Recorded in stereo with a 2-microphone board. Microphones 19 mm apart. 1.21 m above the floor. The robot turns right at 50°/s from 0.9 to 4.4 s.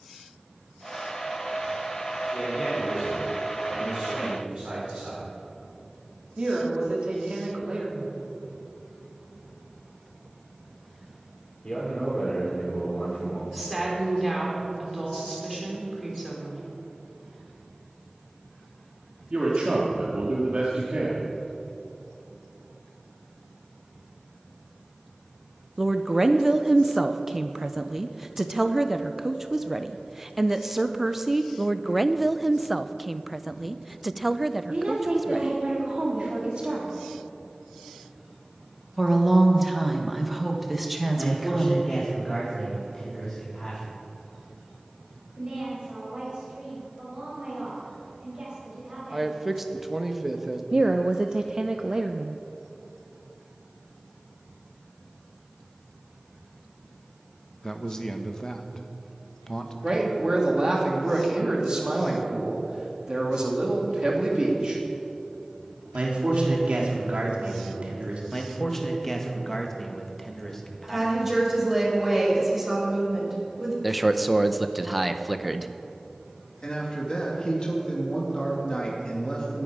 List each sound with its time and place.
2.2 s a man speaking: 130° left, 4 m; by 5.3 s 125° right, 4 m
6.4 s a woman speaking: 80° right, 3.5 m
11.6 s a man speaking: 50° left (ahead or behind), 4 m
13.5 s a woman speaking: 5° right (ahead or behind), 3.5 m
19.3 s a man speaking: 75° right (ahead or behind), 2 m
25.8 s a woman speaking: 20° right (ahead or behind), 0.6 m
31.6 s a woman speaking: 5° right (ahead or behind), 0.5 m
34.7 s a woman speaking: 65° right (ahead or behind), 3.5 m
39.0 s a woman speaking: 10° right (ahead or behind), 1.6 m
41.2 s a man speaking: 30° left (ahead or behind), 3.5 m
45.4 s a woman speaking: 50° right (ahead or behind), 5.5 m
49.1 s a man speaking: 10° right (ahead or behind), 1.2 m
50.7 s a woman speaking: 40° right (ahead or behind), 0.5 m
57.6 s a man speaking: 30° left (ahead or behind), 1.2 m
59.8 s a man speaking: 45° right (ahead or behind), 2.5 m
65.9 s a man speaking: 85° right, 3 m
68.3 s a man speaking: 20° left (ahead or behind), 1.8 m
70.9 s a woman speaking: 10° right (ahead or behind), 5.5 m
73.8 s a man speaking: 5° right (ahead or behind), 0.8 m
76.6 s a man speaking: 45° left (ahead or behind), 2.5 m